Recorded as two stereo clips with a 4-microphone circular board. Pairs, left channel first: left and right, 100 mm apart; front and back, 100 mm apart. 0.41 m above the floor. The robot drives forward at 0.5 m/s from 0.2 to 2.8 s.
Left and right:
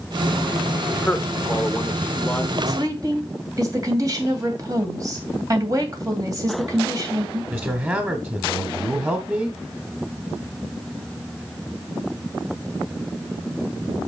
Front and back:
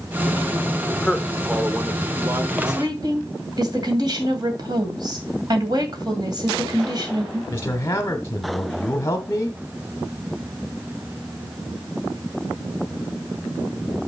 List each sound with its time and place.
0.9 s a man speaking: 60° left, 1.0 m; by 2.6 s 155° left, 1.2 m
2.7 s a woman speaking: 140° right, 2.5 m
7.5 s a man speaking: 35° right, 1.0 m